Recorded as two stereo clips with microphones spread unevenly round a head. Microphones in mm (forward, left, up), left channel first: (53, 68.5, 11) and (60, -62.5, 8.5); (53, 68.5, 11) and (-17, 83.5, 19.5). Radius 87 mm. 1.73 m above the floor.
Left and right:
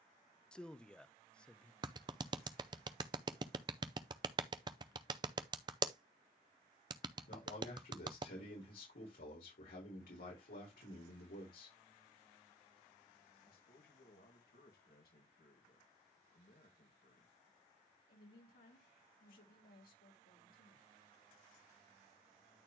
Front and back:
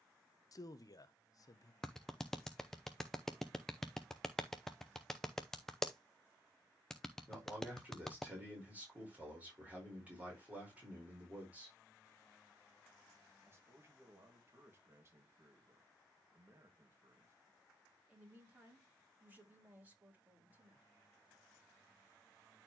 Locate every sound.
0.5 s a man speaking: 10° left, 0.9 m
1.8 s a clap: 105° right, 0.6 m
7.3 s a man speaking: 100° left, 5 m
13.4 s a man speaking: 115° left, 2.5 m
18.1 s a woman speaking: 105° left, 4 m